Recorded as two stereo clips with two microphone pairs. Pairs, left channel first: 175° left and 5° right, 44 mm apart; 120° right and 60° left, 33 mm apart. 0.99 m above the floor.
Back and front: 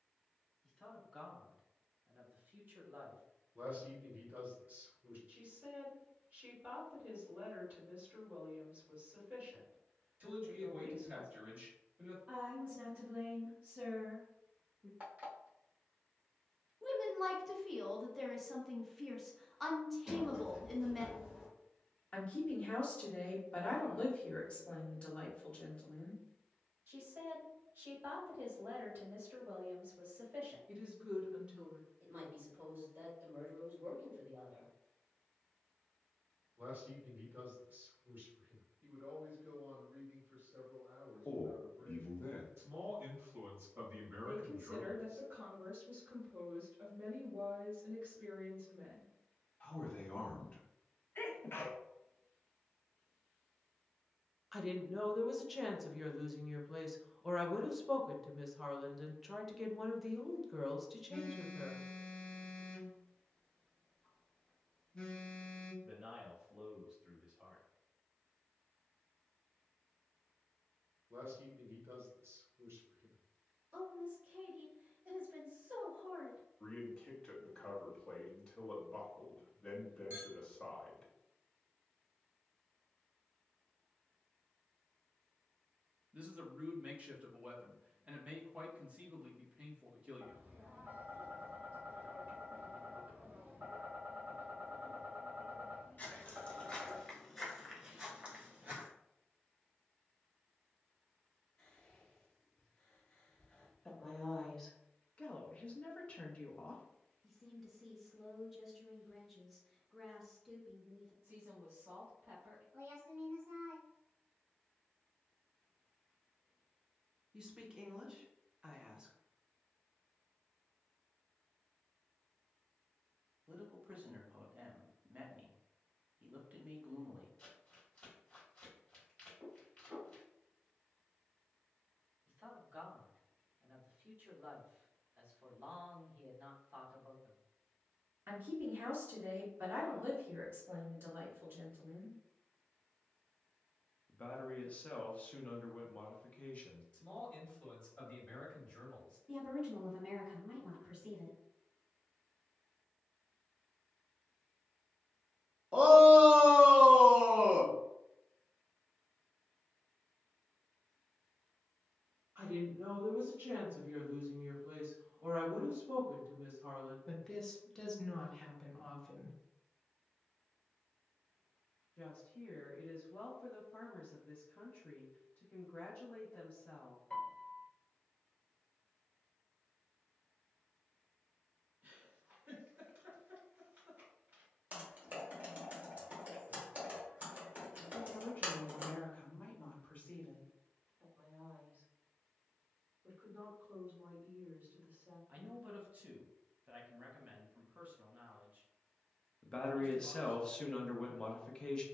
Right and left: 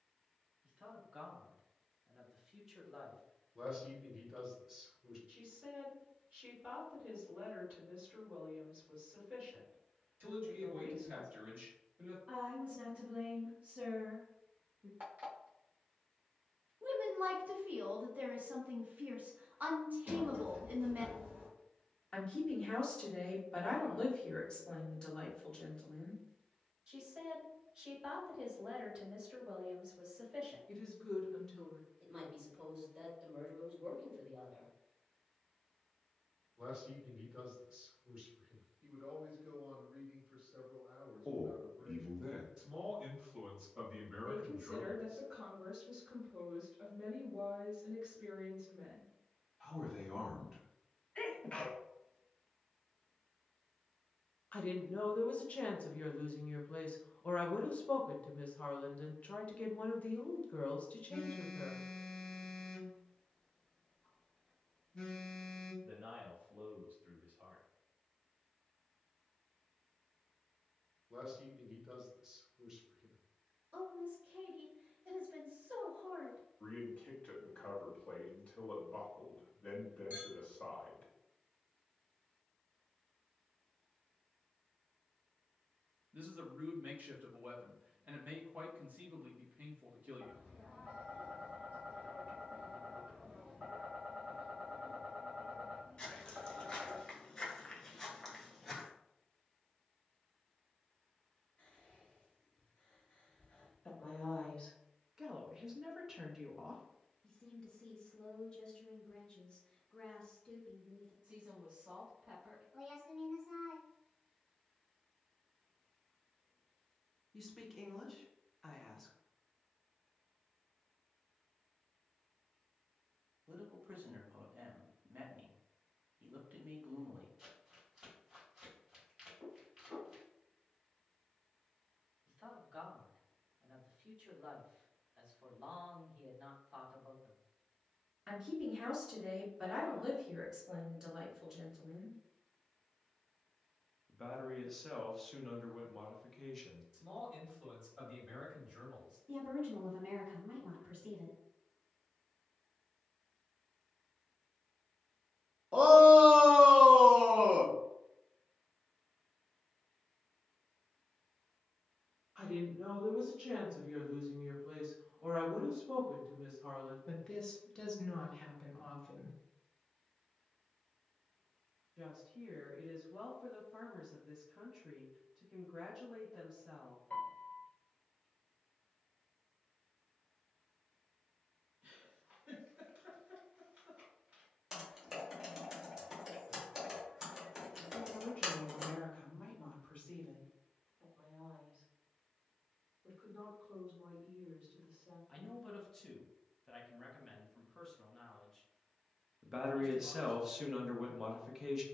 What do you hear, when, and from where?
0.6 s a man speaking: 90° left, 0.9 m; by 3.2 s 30° right, 1.0 m
3.5 s a man speaking: straight ahead, 1.1 m
5.3 s a woman speaking: 35° left, 1.7 m
10.2 s a man speaking: 45° left, 1.6 m
12.3 s a woman speaking: 30° left, 0.7 m
15.0 s an alarm clock: 45° left, 0.9 m
16.8 s a woman speaking: 90° left, 0.7 m
20.1 s a sliding door: 70° left, 1.1 m
22.1 s a woman speaking: 155° right, 0.9 m
26.9 s a woman speaking: 10° left, 1.8 m
30.7 s a woman speaking: 45° right, 1.0 m
32.0 s a woman speaking: 15° left, 1.7 m
36.6 s a man speaking: 20° left, 1.6 m
38.8 s a man speaking: 10° left, 1.6 m
41.2 s a man speaking: 145° left, 0.6 m
42.6 s a man speaking: straight ahead, 1.2 m
44.2 s a woman speaking: 5° right, 0.8 m
49.6 s a man speaking: 125° left, 1.1 m
51.1 s a sneeze: 170° right, 0.5 m
54.5 s a woman speaking: 90° right, 0.5 m
61.1 s a phone buzzing: 160° right, 0.6 m
65.8 s a man speaking: 65° left, 1.2 m
71.1 s a man speaking: 15° right, 0.7 m
73.7 s a woman speaking: 40° left, 1.7 m
76.6 s a man speaking: 120° right, 0.8 m
80.1 s a clink: 35° left, 0.9 m
86.1 s a man speaking: 50° left, 0.7 m
90.2 s tapping: 25° left, 1.7 m
96.0 s footsteps: 170° right, 1.2 m; by 98.9 s 20° right, 1.2 m
101.6 s whispering: 125° right, 1.0 m
103.8 s a woman speaking: 120° right, 0.8 m
105.2 s a woman speaking: 125° left, 0.6 m
107.2 s a woman speaking: 95° right, 0.6 m
111.2 s a woman speaking: 5° left, 1.7 m
112.7 s a woman speaking: 20° right, 1.0 m
117.3 s a woman speaking: 30° right, 0.5 m
123.5 s a man speaking: 45° left, 0.7 m
127.4 s crumpling: 120° left, 1.2 m
129.4 s dishes clattering: 35° left, 1.9 m
132.3 s a man speaking: 20° left, 1.1 m
138.3 s a woman speaking: 10° right, 1.5 m
144.1 s a man speaking: 155° left, 0.6 m
146.9 s a man speaking: 115° left, 1.2 m
149.3 s a woman speaking: 60° left, 1.4 m
155.7 s a shout: 35° left, 0.7 m
162.3 s a woman speaking: straight ahead, 1.3 m
167.1 s a woman speaking: 130° right, 0.6 m
172.0 s a woman speaking: 140° left, 0.7 m
177.1 s a piano: 120° right, 0.6 m
181.8 s a giggle: 20° left, 1.7 m
184.7 s typing on a keyboard: straight ahead, 0.8 m
187.9 s a woman speaking: 150° right, 0.9 m
191.0 s a woman speaking: 25° left, 1.5 m
195.3 s a man speaking: 40° right, 0.8 m
199.4 s a man speaking: 125° left, 0.6 m